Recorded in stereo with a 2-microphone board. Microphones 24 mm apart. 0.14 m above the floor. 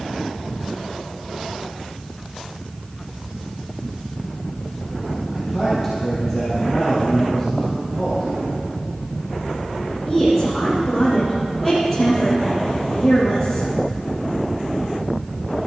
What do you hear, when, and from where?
5.3 s a man speaking: 10° left (ahead or behind), 4.5 m
10.1 s a woman speaking: 5° left (ahead or behind), 5 m